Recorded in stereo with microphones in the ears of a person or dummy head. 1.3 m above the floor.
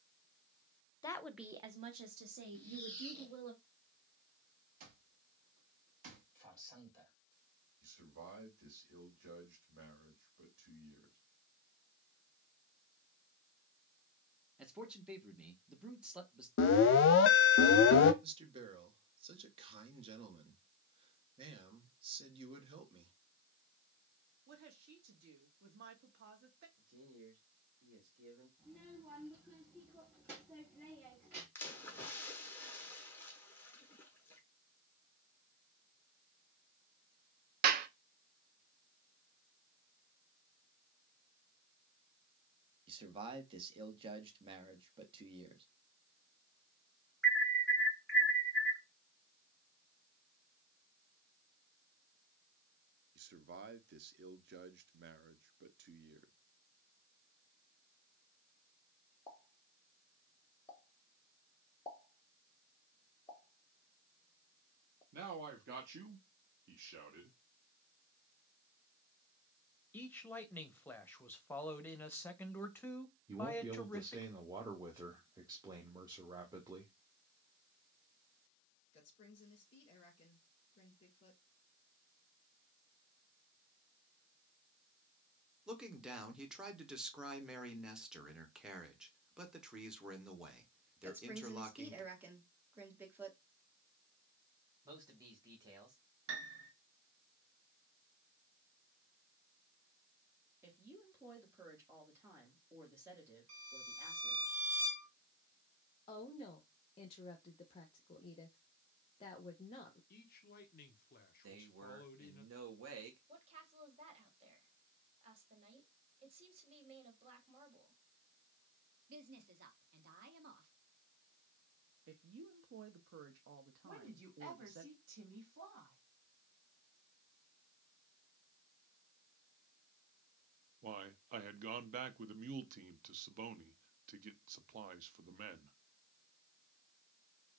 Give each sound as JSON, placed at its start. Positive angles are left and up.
{"t": 1.0, "sound": "a woman speaking", "side_deg": 30, "distance_m": 0.5}
{"t": 2.5, "sound": "a squeak", "side_deg": 15, "distance_m": 0.9}
{"t": 4.8, "sound": "an alarm clock", "side_deg": -40, "distance_m": 1.0}
{"t": 6.3, "sound": "a man speaking", "side_deg": 0, "distance_m": 2.5}
{"t": 7.8, "sound": "a man speaking", "side_deg": -60, "distance_m": 1.9}
{"t": 14.6, "sound": "a man speaking", "side_deg": -10, "distance_m": 1.0}
{"t": 16.6, "sound": "an alarm", "side_deg": 70, "distance_m": 0.5}
{"t": 18.2, "sound": "a man speaking", "side_deg": -35, "distance_m": 1.0}
{"t": 24.5, "sound": "a woman speaking", "side_deg": -55, "distance_m": 1.2}
{"t": 26.8, "sound": "a man speaking", "side_deg": -80, "distance_m": 1.4}
{"t": 28.6, "sound": "a child speaking", "side_deg": -20, "distance_m": 1.4}
{"t": 31.6, "sound": "a splash", "side_deg": 10, "distance_m": 0.9}
{"t": 37.6, "sound": "a clap", "side_deg": -55, "distance_m": 0.5}
{"t": 42.9, "sound": "a man speaking", "side_deg": -35, "distance_m": 0.8}
{"t": 47.2, "sound": "an alarm", "side_deg": -5, "distance_m": 1.6}
{"t": 53.1, "sound": "a man speaking", "side_deg": -50, "distance_m": 0.5}
{"t": 59.3, "sound": "a pop", "side_deg": 15, "distance_m": 0.7}
{"t": 65.1, "sound": "a man speaking", "side_deg": -50, "distance_m": 0.8}
{"t": 69.9, "sound": "a man speaking", "side_deg": 20, "distance_m": 0.6}
{"t": 73.3, "sound": "a man speaking", "side_deg": -15, "distance_m": 0.6}
{"t": 78.9, "sound": "a woman speaking", "side_deg": 35, "distance_m": 1.7}
{"t": 85.7, "sound": "a man speaking", "side_deg": -5, "distance_m": 0.7}
{"t": 91.0, "sound": "a woman speaking", "side_deg": -15, "distance_m": 1.4}
{"t": 94.8, "sound": "a man speaking", "side_deg": -10, "distance_m": 1.4}
{"t": 96.3, "sound": "a piano", "side_deg": -75, "distance_m": 1.1}
{"t": 100.6, "sound": "a woman speaking", "side_deg": -20, "distance_m": 1.3}
{"t": 103.5, "sound": "a violin", "side_deg": -50, "distance_m": 1.8}
{"t": 106.1, "sound": "a woman speaking", "side_deg": 25, "distance_m": 0.7}
{"t": 110.1, "sound": "a man speaking", "side_deg": 50, "distance_m": 0.7}
{"t": 111.4, "sound": "a man speaking", "side_deg": -65, "distance_m": 1.1}
{"t": 113.3, "sound": "a woman speaking", "side_deg": -40, "distance_m": 1.5}
{"t": 119.1, "sound": "a woman speaking", "side_deg": -60, "distance_m": 1.0}
{"t": 122.1, "sound": "a woman speaking", "side_deg": -80, "distance_m": 0.6}
{"t": 123.8, "sound": "a woman speaking", "side_deg": -80, "distance_m": 1.6}
{"t": 130.8, "sound": "a man speaking", "side_deg": -55, "distance_m": 0.5}